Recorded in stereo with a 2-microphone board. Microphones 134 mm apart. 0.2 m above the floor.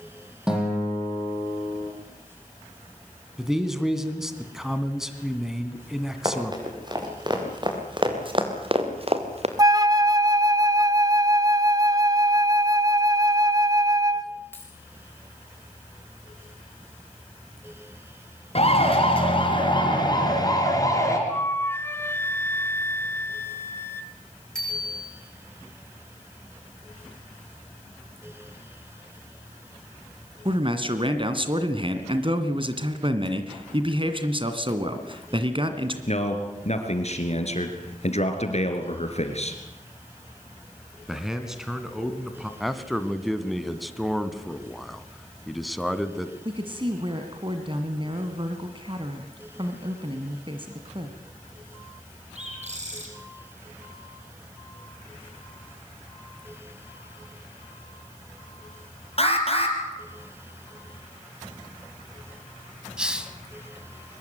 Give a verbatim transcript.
For these reasons, the Commons remained inexorable. Quartermaster ran down sword in hand, and though he was attacked by many, he behaved himself so well that he got into— No, nothing, she answered, and dropped a veil over her face. The hands turned Odin upon— After McGivney had stormed for a while, he decided that— We could see where it poured down a narrow vertical cataract from an opening in the face of the cliff.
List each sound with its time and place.
0.5 s a guitar: 5° right (ahead or behind), 7.5 m
3.4 s a man speaking: 5° right (ahead or behind), 2 m
6.2 s running footsteps: 30° right (ahead or behind), 7.5 m; by 9.5 s 50° right (ahead or behind), 3 m
9.6 s a flute: 30° right (ahead or behind), 0.7 m
14.5 s a dropped coin: 15° left (ahead or behind), 4.5 m
18.6 s a siren: 50° left (ahead or behind), 3.5 m; by 21.2 s 25° left (ahead or behind), 4.5 m
21.3 s a flute: 20° left (ahead or behind), 0.9 m
24.6 s a bicycle bell: 5° left (ahead or behind), 8.5 m
30.4 s a man speaking: 40° right (ahead or behind), 2 m
36.1 s a man speaking: 55° left (ahead or behind), 3.5 m
41.1 s a man speaking: 5° right (ahead or behind), 1.9 m
42.6 s a man speaking: centre (ahead or behind), 1.4 m
46.5 s a woman speaking: 40° right (ahead or behind), 1.8 m
52.4 s a bird: 60° right (ahead or behind), 7 m
59.2 s an alarm: 50° left (ahead or behind), 3.5 m
63.0 s a hiss: 5° right (ahead or behind), 1.5 m